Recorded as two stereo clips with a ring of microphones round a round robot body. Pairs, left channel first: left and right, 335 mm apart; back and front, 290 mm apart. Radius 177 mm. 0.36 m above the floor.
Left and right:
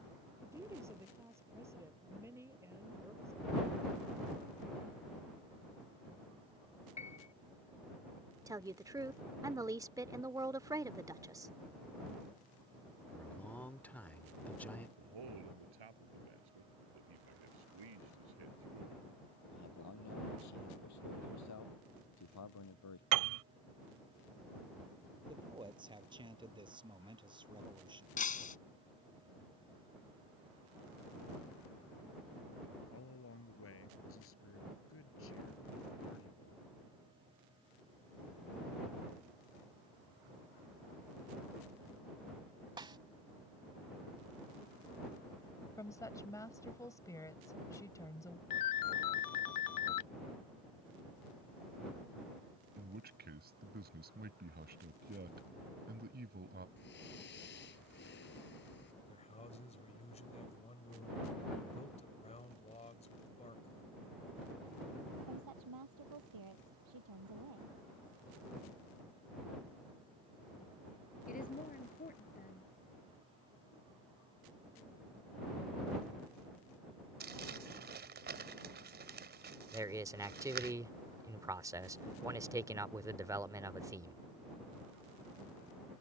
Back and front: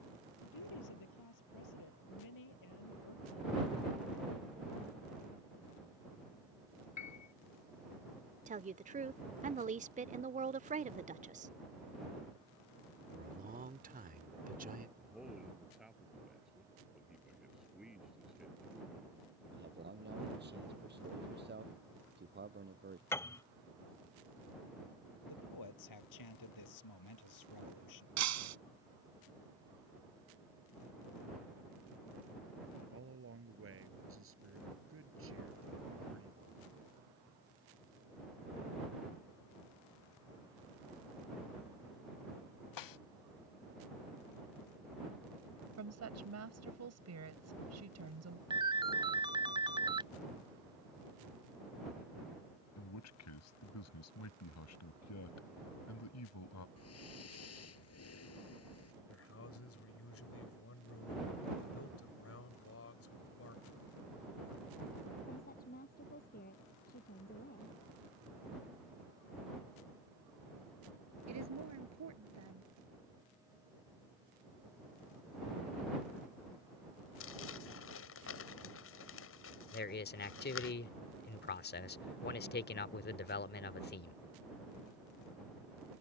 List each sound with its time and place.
0.4 s a woman speaking: 170° right
7.0 s a piano: 160° left
8.5 s a woman speaking: 20° right
13.1 s a man speaking: 10° left
15.0 s a man speaking: 90° right
19.5 s a man speaking: 50° left
23.1 s a piano: 100° right
25.2 s a man speaking: 165° right
28.2 s breaking glass: 25° left
32.9 s a man speaking: 40° left
42.8 s a snare drum: 170° right
45.8 s a woman speaking: 10° left
48.5 s a ringtone: 75° left
52.8 s a man speaking: 150° right
56.8 s breathing: 150° left
59.1 s a man speaking: 155° left
65.3 s a woman speaking: 115° right
71.3 s a woman speaking: 25° left
77.2 s crumpling: 145° right
79.7 s a man speaking: 165° right